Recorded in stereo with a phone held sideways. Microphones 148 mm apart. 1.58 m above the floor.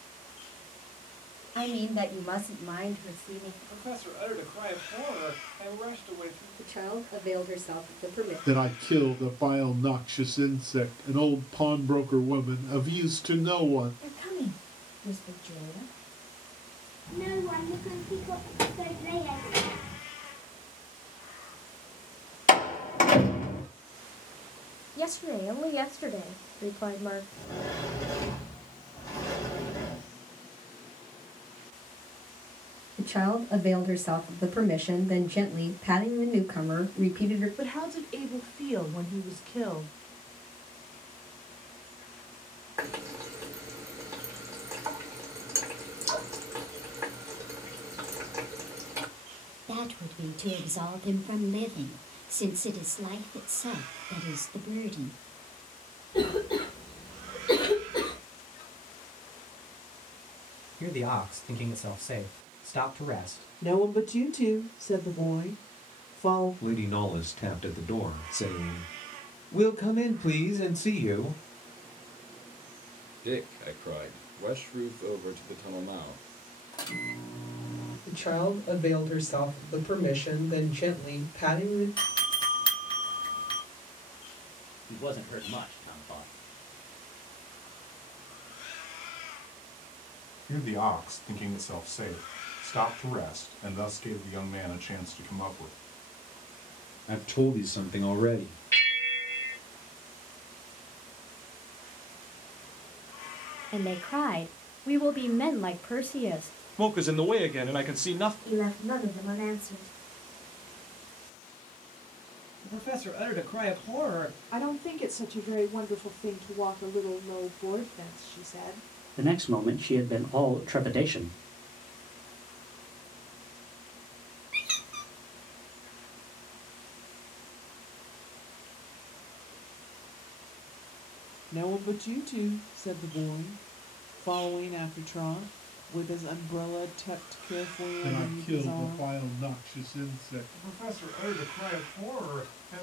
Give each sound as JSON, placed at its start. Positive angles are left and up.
{"t": 1.6, "sound": "a woman speaking", "side_deg": 40, "distance_m": 1.2}
{"t": 3.6, "sound": "a man speaking", "side_deg": -40, "distance_m": 0.9}
{"t": 6.6, "sound": "a woman speaking", "side_deg": -65, "distance_m": 0.7}
{"t": 8.5, "sound": "a man speaking", "side_deg": -30, "distance_m": 0.5}
{"t": 14.0, "sound": "a woman speaking", "side_deg": 40, "distance_m": 1.3}
{"t": 17.1, "sound": "a child speaking", "side_deg": 15, "distance_m": 1.1}
{"t": 22.5, "sound": "a door slam", "side_deg": 60, "distance_m": 0.8}
{"t": 25.0, "sound": "a woman speaking", "side_deg": 20, "distance_m": 0.6}
{"t": 27.3, "sound": "a sliding door", "side_deg": 20, "distance_m": 0.7}
{"t": 33.0, "sound": "a woman speaking", "side_deg": -15, "distance_m": 1.1}
{"t": 37.6, "sound": "a woman speaking", "side_deg": 5, "distance_m": 0.8}
{"t": 42.8, "sound": "a running tap", "side_deg": -20, "distance_m": 0.9}
{"t": 49.7, "sound": "a woman speaking", "side_deg": -40, "distance_m": 0.7}
{"t": 56.1, "sound": "a cough", "side_deg": 30, "distance_m": 0.7}
{"t": 60.8, "sound": "a man speaking", "side_deg": 60, "distance_m": 1.4}
{"t": 63.6, "sound": "a woman speaking", "side_deg": 50, "distance_m": 0.7}
{"t": 66.6, "sound": "a man speaking", "side_deg": 50, "distance_m": 0.7}
{"t": 73.2, "sound": "a man speaking", "side_deg": -80, "distance_m": 0.6}
{"t": 76.7, "sound": "a microwave", "side_deg": 30, "distance_m": 0.9}
{"t": 78.1, "sound": "a woman speaking", "side_deg": 55, "distance_m": 1.4}
{"t": 82.0, "sound": "a doorbell", "side_deg": 30, "distance_m": 1.3}
{"t": 84.9, "sound": "a man speaking", "side_deg": 55, "distance_m": 0.6}
{"t": 90.5, "sound": "a man speaking", "side_deg": 45, "distance_m": 1.2}
{"t": 97.1, "sound": "a man speaking", "side_deg": 65, "distance_m": 0.5}
{"t": 98.7, "sound": "a bell", "side_deg": 20, "distance_m": 1.0}
{"t": 103.7, "sound": "a woman speaking", "side_deg": 10, "distance_m": 0.5}
{"t": 106.8, "sound": "a man speaking", "side_deg": -5, "distance_m": 0.6}
{"t": 108.5, "sound": "a woman speaking", "side_deg": 25, "distance_m": 1.5}
{"t": 112.6, "sound": "a man speaking", "side_deg": 65, "distance_m": 1.5}
{"t": 114.5, "sound": "a woman speaking", "side_deg": 45, "distance_m": 0.6}
{"t": 119.2, "sound": "a man speaking", "side_deg": -25, "distance_m": 0.8}
{"t": 124.5, "sound": "a squeak", "side_deg": -5, "distance_m": 1.6}
{"t": 131.5, "sound": "a woman speaking", "side_deg": 40, "distance_m": 0.5}
{"t": 138.0, "sound": "a man speaking", "side_deg": 75, "distance_m": 1.0}
{"t": 140.5, "sound": "a man speaking", "side_deg": 20, "distance_m": 1.5}